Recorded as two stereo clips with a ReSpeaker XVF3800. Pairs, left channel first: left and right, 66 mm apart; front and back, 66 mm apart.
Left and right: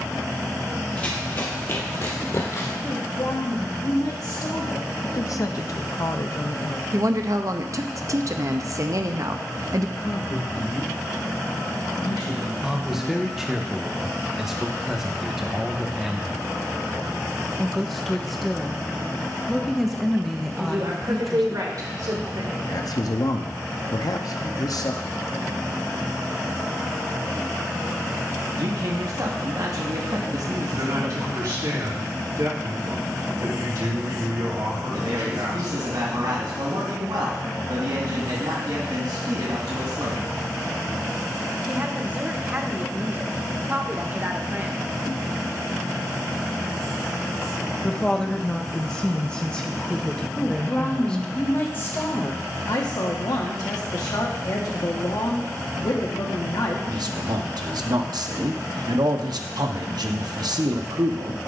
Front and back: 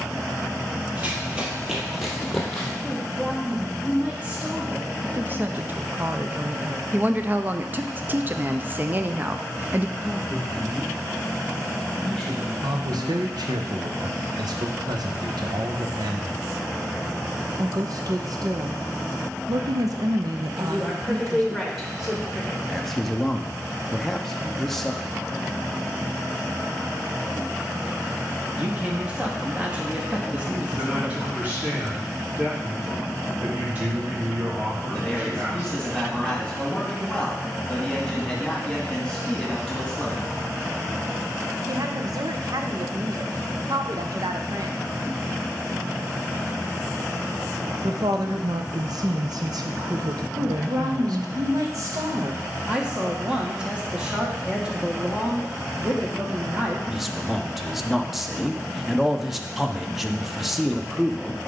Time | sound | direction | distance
1.0 | running footsteps | 140° left | 1.7 m
2.8 | a woman speaking | 110° left | 1.9 m
5.0 | a woman speaking | 120° left | 0.6 m
6.9 | a woman speaking | 120° right | 0.6 m
10.0 | a man speaking | 85° left | 1.9 m
12.6 | a man speaking | 175° right | 1.0 m
17.6 | a woman speaking | straight behind | 0.7 m
20.6 | a woman speaking | 90° right | 1.7 m
22.7 | a man speaking | 85° left | 0.7 m
28.6 | a man speaking | 110° right | 1.0 m
30.7 | a man speaking | 115° right | 2.5 m
34.9 | a man speaking | 80° right | 2 m
41.7 | a woman speaking | 155° right | 0.8 m
47.8 | a woman speaking | 165° left | 0.7 m
50.4 | a woman speaking | 150° left | 1.3 m
52.7 | a woman speaking | 105° left | 1.6 m
56.9 | a man speaking | 95° right | 0.7 m